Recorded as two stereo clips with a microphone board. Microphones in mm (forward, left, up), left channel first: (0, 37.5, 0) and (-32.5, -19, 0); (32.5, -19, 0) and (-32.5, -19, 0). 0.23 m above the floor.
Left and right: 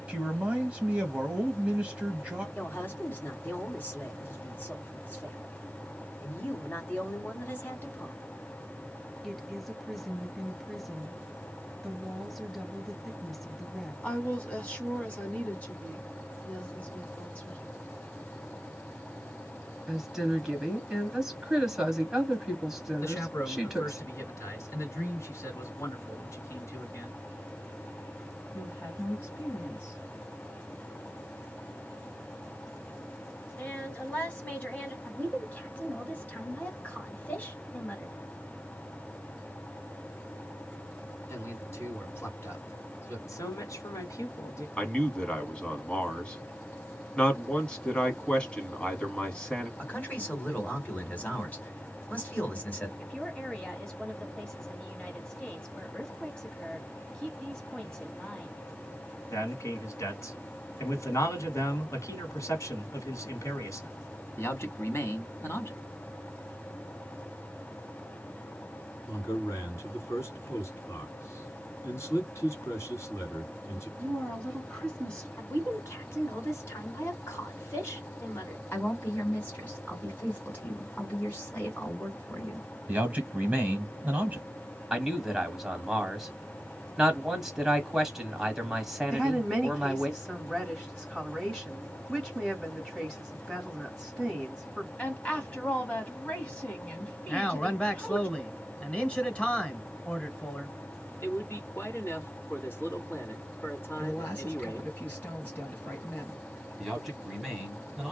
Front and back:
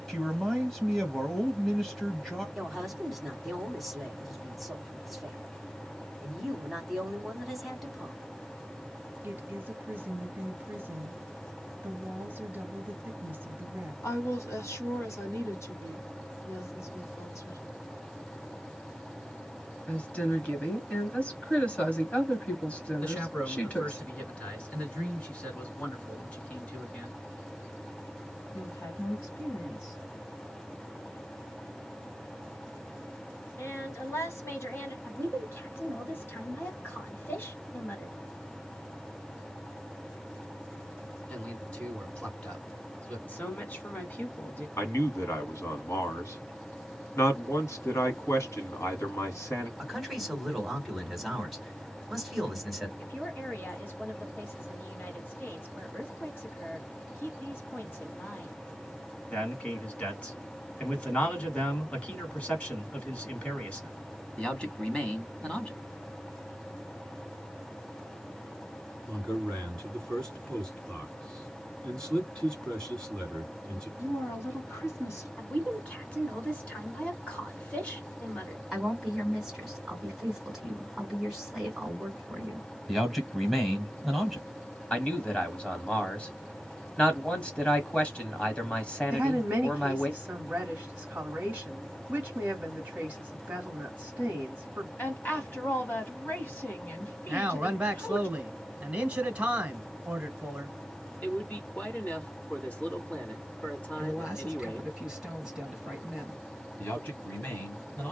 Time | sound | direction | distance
0.1 | a man speaking | 75° right | 1.2 m
2.5 | a woman speaking | 90° left | 1.3 m
9.2 | a woman speaking | 140° left | 1.7 m
14.0 | a woman speaking | straight ahead | 1.5 m
19.9 | a woman speaking | 45° right | 1.3 m
23.0 | a man speaking | 65° left | 2.5 m
28.5 | a woman speaking | 20° left | 1.3 m
33.6 | a woman speaking | 5° left | 1.9 m
35.0 | a woman speaking | 20° left | 1.1 m
41.3 | a man speaking | 65° left | 2 m
43.3 | a woman speaking | 60° left | 1.7 m
44.8 | a man speaking | 5° right | 1.6 m
49.8 | a man speaking | 95° left | 1.7 m
53.0 | a woman speaking | 10° right | 1.8 m
59.3 | a man speaking | 65° left | 1.6 m
64.4 | a man speaking | 65° left | 1.2 m
69.1 | a man speaking | 70° left | 2 m
74.0 | a woman speaking | 5° right | 1.8 m
75.4 | a woman speaking | 60° left | 2 m
78.7 | a woman speaking | 95° left | 1.7 m
82.9 | a man speaking | 85° right | 1.1 m
84.9 | a man speaking | 45° right | 1.1 m
89.1 | a woman speaking | 140° left | 1.4 m
95.0 | a woman speaking | 10° left | 1.5 m
97.3 | a man speaking | 120° left | 1.4 m
101.2 | a man speaking | 50° left | 1.6 m
104.0 | a woman speaking | 110° left | 1.5 m
106.8 | a man speaking | 35° right | 1.3 m